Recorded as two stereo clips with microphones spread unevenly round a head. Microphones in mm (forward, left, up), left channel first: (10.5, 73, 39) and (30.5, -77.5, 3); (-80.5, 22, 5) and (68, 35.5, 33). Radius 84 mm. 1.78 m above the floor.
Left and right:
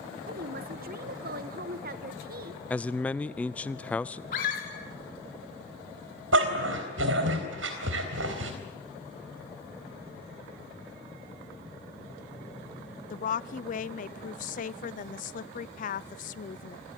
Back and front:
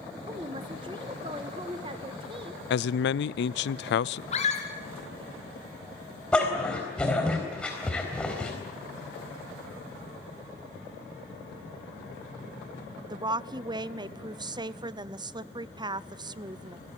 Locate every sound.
0.3 s a woman speaking: 50° right, 1.4 m
2.7 s a man speaking: 175° left, 0.5 m
4.3 s a scream: 140° left, 5.5 m
6.3 s a dog barking: 85° right, 4 m
13.1 s a woman speaking: 65° left, 0.7 m